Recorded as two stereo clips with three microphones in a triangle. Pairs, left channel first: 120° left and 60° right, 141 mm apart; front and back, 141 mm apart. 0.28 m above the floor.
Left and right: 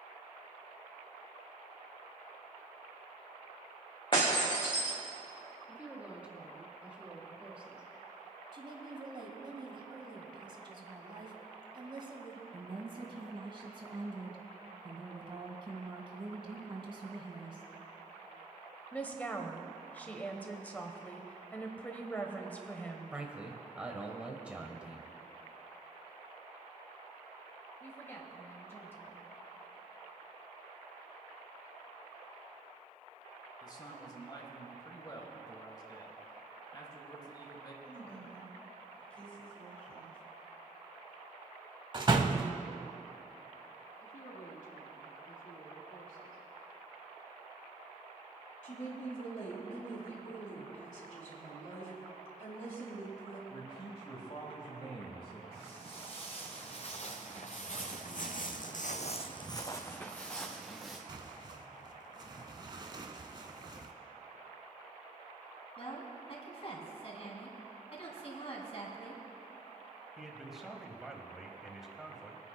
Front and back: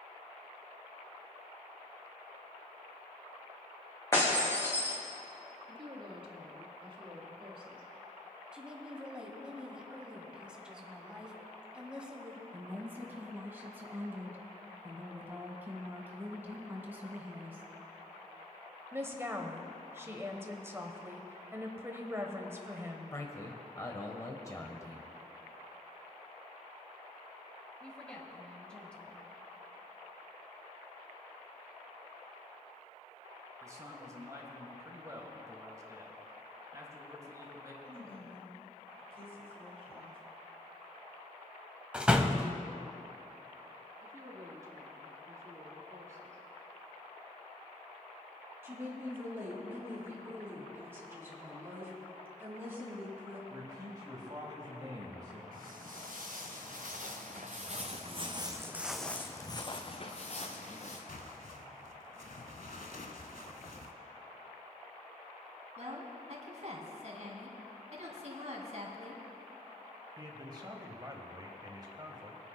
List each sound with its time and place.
4.1 s breaking glass: 65° left, 3.5 m
5.7 s a woman speaking: 140° right, 2 m
8.5 s a woman speaking: 100° right, 1.5 m
12.5 s a woman speaking: 105° right, 1.9 m
18.9 s a woman speaking: 170° left, 0.9 m
23.1 s a man speaking: 10° left, 1.0 m
27.8 s a woman speaking: 75° left, 1.6 m
33.6 s a man speaking: 140° left, 1.5 m
37.8 s a woman speaking: 40° left, 3 m
41.9 s a door slam: 100° right, 0.8 m
44.0 s a woman speaking: 115° left, 3.5 m
48.6 s a woman speaking: 110° left, 3 m
53.5 s a man speaking: 140° left, 1.8 m
55.5 s footsteps: 170° left, 2.5 m; by 61.0 s 30° left, 1.7 m
61.1 s tearing paper: straight ahead, 0.9 m
65.8 s a woman speaking: 155° left, 2 m
70.2 s a man speaking: 145° right, 1.6 m